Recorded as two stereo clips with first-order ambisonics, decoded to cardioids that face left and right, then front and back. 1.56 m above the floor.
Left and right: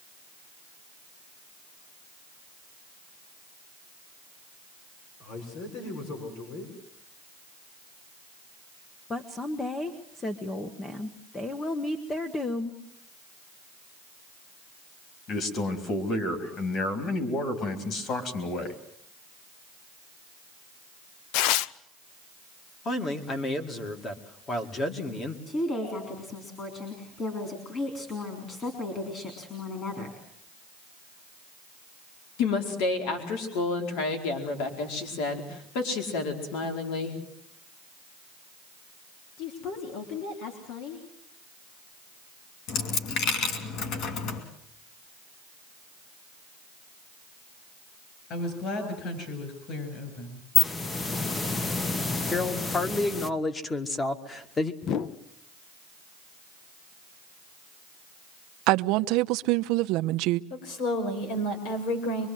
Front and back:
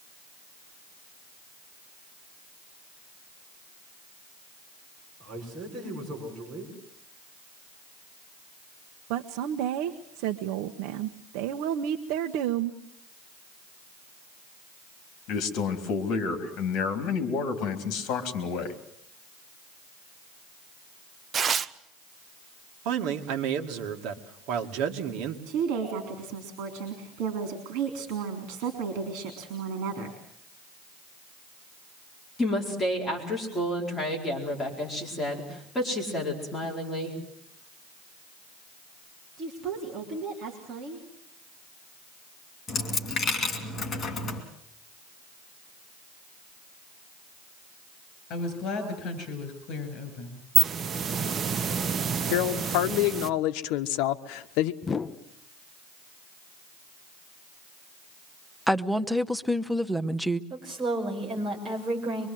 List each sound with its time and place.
5.2 s a man speaking: 110° left, 6.5 m
9.1 s a woman speaking: 165° left, 1.2 m
15.3 s a man speaking: 40° left, 3.5 m
21.3 s tearing paper: 110° left, 0.6 m
22.9 s a man speaking: 155° left, 2.5 m
25.5 s a woman speaking: 155° left, 4 m
32.4 s a woman speaking: 80° left, 4.5 m
39.4 s a woman speaking: 120° left, 3.5 m
42.7 s a dropped coin: 65° left, 2.5 m
48.3 s a woman speaking: 45° left, 7.5 m
50.5 s a hiss: 145° left, 0.8 m
52.3 s a woman speaking: 15° left, 1.1 m
54.8 s a whoosh: 65° left, 0.6 m
58.7 s a woman speaking: 90° right, 0.8 m
60.5 s a woman speaking: 110° left, 6 m